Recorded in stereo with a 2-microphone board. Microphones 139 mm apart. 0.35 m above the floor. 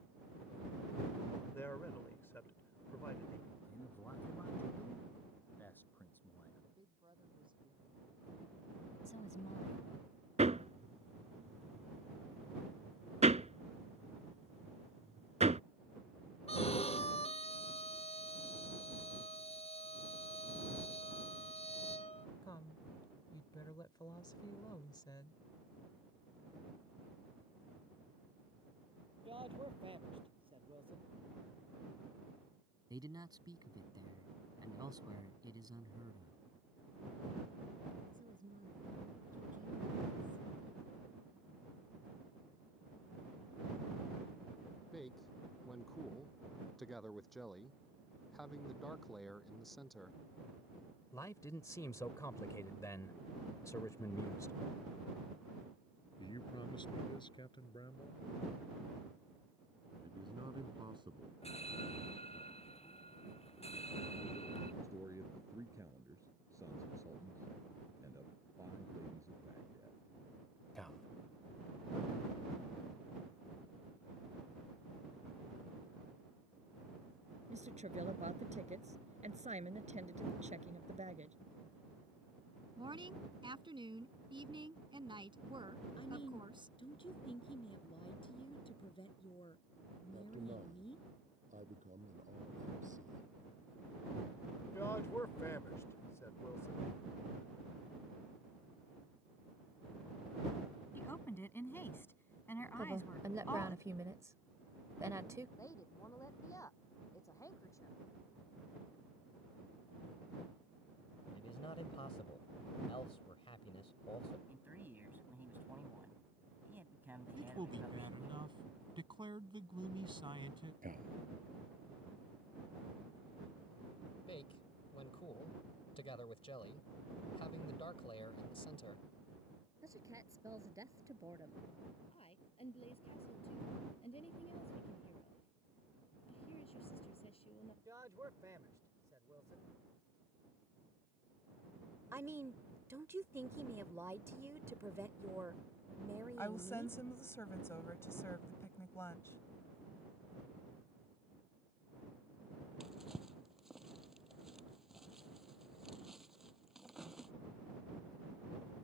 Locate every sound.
1.5 s a man speaking: 15° left (ahead or behind)
3.6 s a man speaking: 15° left (ahead or behind)
6.6 s a woman speaking: 35° right (ahead or behind)
9.1 s a woman speaking: 60° left (ahead or behind)
10.4 s hammering: 55° right (ahead or behind)
16.5 s a violin: 50° left (ahead or behind)
22.4 s a woman speaking: 30° left (ahead or behind)
29.2 s a man speaking: 40° right (ahead or behind)
32.9 s a man speaking: 30° right (ahead or behind)
38.1 s a woman speaking: 75° right (ahead or behind)
44.9 s a man speaking: centre (ahead or behind)
51.1 s a man speaking: 25° left (ahead or behind)
56.2 s a man speaking: 35° left (ahead or behind)
60.0 s a man speaking: 35° right (ahead or behind)
61.4 s a bell: 50° left (ahead or behind)
64.8 s a man speaking: 25° right (ahead or behind)
70.8 s a man speaking: 5° left (ahead or behind)
77.5 s a woman speaking: 55° right (ahead or behind)
82.8 s a woman speaking: 35° right (ahead or behind)
86.0 s a woman speaking: 40° left (ahead or behind)
90.1 s a man speaking: 65° right (ahead or behind)
94.7 s a man speaking: 20° left (ahead or behind)
101.0 s a woman speaking: 15° left (ahead or behind)
102.8 s a woman speaking: 25° right (ahead or behind)
105.6 s a woman speaking: 20° left (ahead or behind)
111.3 s a man speaking: 45° left (ahead or behind)
114.5 s a man speaking: 15° right (ahead or behind)
117.4 s a man speaking: 35° right (ahead or behind)
120.8 s a man speaking: 80° right
124.3 s a man speaking: 40° left (ahead or behind)
129.8 s a woman speaking: 25° right (ahead or behind)
132.1 s a woman speaking: 45° left (ahead or behind)
137.8 s a man speaking: 25° right (ahead or behind)
142.1 s a woman speaking: 20° right (ahead or behind)
146.4 s a woman speaking: 20° left (ahead or behind)
152.8 s a drawer: 5° right (ahead or behind)